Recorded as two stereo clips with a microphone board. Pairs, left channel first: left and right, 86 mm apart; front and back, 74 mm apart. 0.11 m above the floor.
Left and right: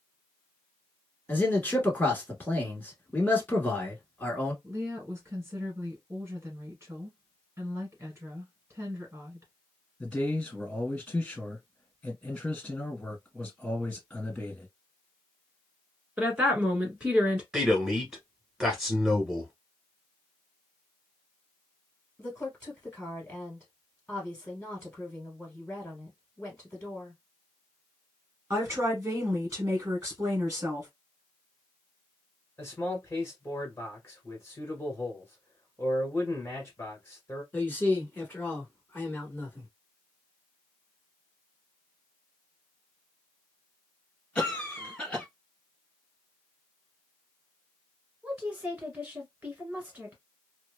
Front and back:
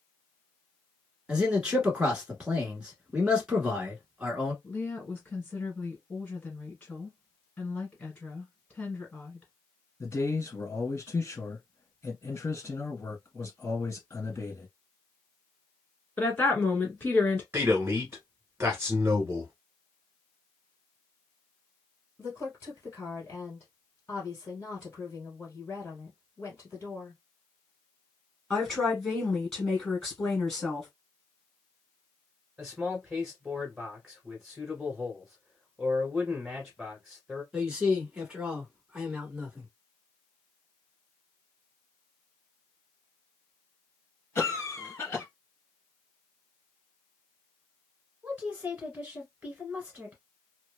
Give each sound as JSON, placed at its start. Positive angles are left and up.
{"t": 1.3, "sound": "a man speaking", "azimuth_deg": 125, "distance_m": 1.1}
{"t": 4.6, "sound": "a woman speaking", "azimuth_deg": -70, "distance_m": 2.0}
{"t": 10.0, "sound": "a man speaking", "azimuth_deg": 25, "distance_m": 2.0}
{"t": 16.2, "sound": "a woman speaking", "azimuth_deg": -30, "distance_m": 1.3}
{"t": 17.5, "sound": "a man speaking", "azimuth_deg": -165, "distance_m": 1.3}
{"t": 22.2, "sound": "a woman speaking", "azimuth_deg": 30, "distance_m": 1.5}
{"t": 28.5, "sound": "a woman speaking", "azimuth_deg": -75, "distance_m": 1.9}
{"t": 32.6, "sound": "a man speaking", "azimuth_deg": 100, "distance_m": 1.7}
{"t": 37.5, "sound": "a man speaking", "azimuth_deg": 115, "distance_m": 1.4}
{"t": 44.4, "sound": "a cough", "azimuth_deg": 20, "distance_m": 2.0}
{"t": 48.2, "sound": "a woman speaking", "azimuth_deg": -135, "distance_m": 1.8}